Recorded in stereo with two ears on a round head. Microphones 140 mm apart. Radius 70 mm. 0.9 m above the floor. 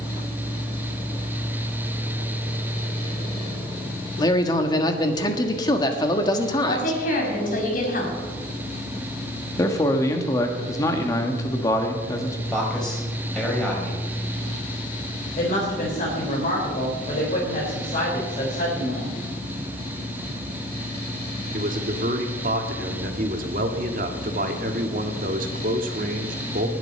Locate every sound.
4.2 s a man speaking: 25° left (ahead or behind), 1.5 m
6.7 s a woman speaking: 55° left (ahead or behind), 5 m
9.6 s a man speaking: 20° left (ahead or behind), 1.7 m
12.5 s a man speaking: 5° left (ahead or behind), 4.5 m
15.4 s a woman speaking: 45° left (ahead or behind), 4.5 m
21.5 s a man speaking: 55° right (ahead or behind), 1.7 m